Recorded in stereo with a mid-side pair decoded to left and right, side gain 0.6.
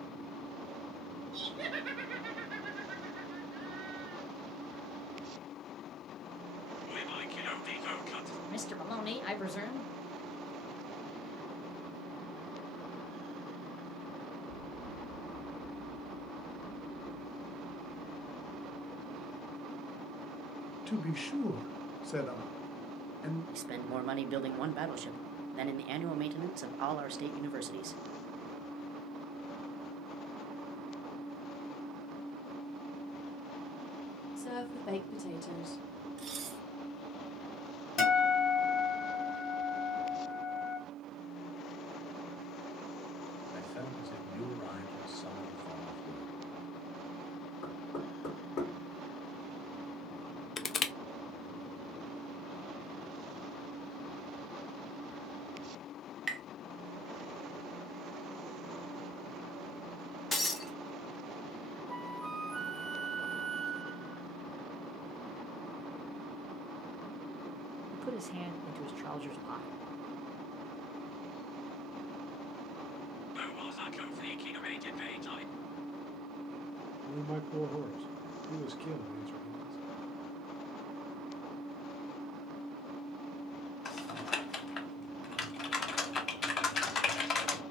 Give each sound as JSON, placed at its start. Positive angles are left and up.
{"t": 1.3, "sound": "laughter", "azimuth_deg": -50, "distance_m": 0.7}
{"t": 6.9, "sound": "whispering", "azimuth_deg": 50, "distance_m": 0.7}
{"t": 8.5, "sound": "a man speaking", "azimuth_deg": 40, "distance_m": 0.9}
{"t": 14.5, "sound": "an explosion", "azimuth_deg": -20, "distance_m": 1.4}
{"t": 20.9, "sound": "a man speaking", "azimuth_deg": 20, "distance_m": 0.9}
{"t": 23.5, "sound": "a man speaking", "azimuth_deg": -70, "distance_m": 0.6}
{"t": 34.4, "sound": "a woman speaking", "azimuth_deg": 45, "distance_m": 1.2}
{"t": 36.2, "sound": "dishes clattering", "azimuth_deg": -45, "distance_m": 0.7}
{"t": 38.0, "sound": "a guitar", "azimuth_deg": 55, "distance_m": 2.5}
{"t": 43.5, "sound": "a man speaking", "azimuth_deg": 55, "distance_m": 1.9}
{"t": 47.6, "sound": "knocking", "azimuth_deg": 65, "distance_m": 2.0}
{"t": 50.6, "sound": "crushing", "azimuth_deg": 40, "distance_m": 0.5}
{"t": 56.3, "sound": "tapping", "azimuth_deg": -20, "distance_m": 0.8}
{"t": 60.3, "sound": "breaking glass", "azimuth_deg": 20, "distance_m": 1.4}
{"t": 61.9, "sound": "a flute", "azimuth_deg": -10, "distance_m": 0.5}
{"t": 67.9, "sound": "a man speaking", "azimuth_deg": -10, "distance_m": 0.5}
{"t": 73.3, "sound": "whispering", "azimuth_deg": 45, "distance_m": 0.6}
{"t": 77.1, "sound": "a man speaking", "azimuth_deg": -10, "distance_m": 0.5}
{"t": 83.8, "sound": "typing on a keyboard", "azimuth_deg": 40, "distance_m": 0.9}